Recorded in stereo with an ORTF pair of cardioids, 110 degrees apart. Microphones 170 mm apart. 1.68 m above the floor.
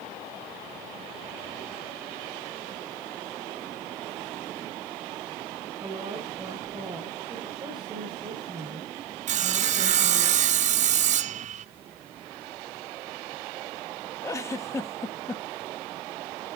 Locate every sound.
5.8 s a woman speaking: 25° right, 7.5 m
9.3 s sawing: 45° right, 0.5 m
14.2 s a giggle: 20° left, 2 m